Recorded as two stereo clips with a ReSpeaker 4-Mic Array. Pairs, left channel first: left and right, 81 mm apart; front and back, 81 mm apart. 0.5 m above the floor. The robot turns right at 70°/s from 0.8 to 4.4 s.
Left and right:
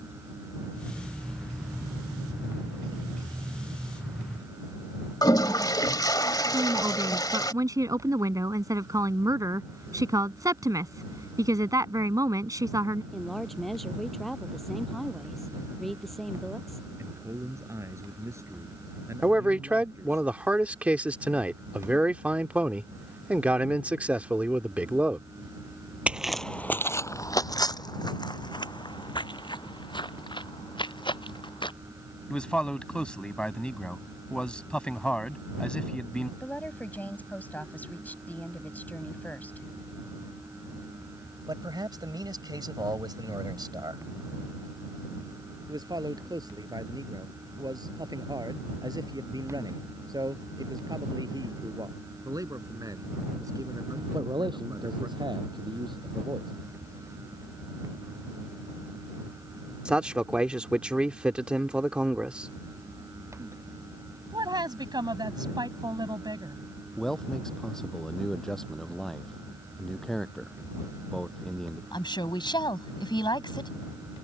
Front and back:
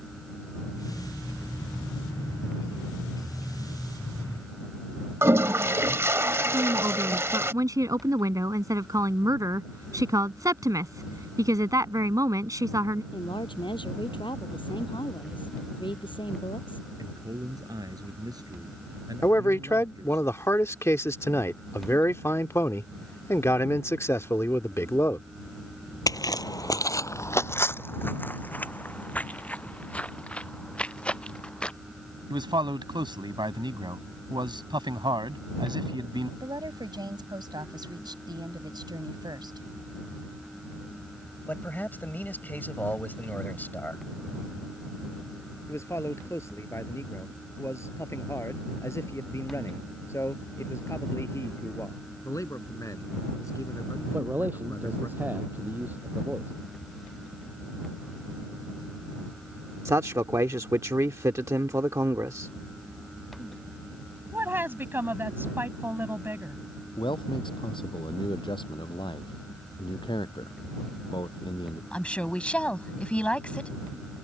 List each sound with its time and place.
5.2 s a toilet flushing: 125° left
6.5 s a woman speaking: 135° right
13.1 s a woman speaking: 5° left
17.0 s a man speaking: 145° right
19.2 s a man speaking: 25° right
26.1 s footsteps: 20° right; by 31.7 s 80° left
32.3 s a man speaking: 170° left
36.4 s a woman speaking: 160° left
41.5 s a man speaking: 65° right
45.7 s a man speaking: 55° right
52.2 s a man speaking: 45° right
54.1 s a man speaking: 110° right
59.9 s a man speaking: 160° right
64.3 s a woman speaking: 115° right
67.0 s a man speaking: 5° left
71.9 s a woman speaking: 75° left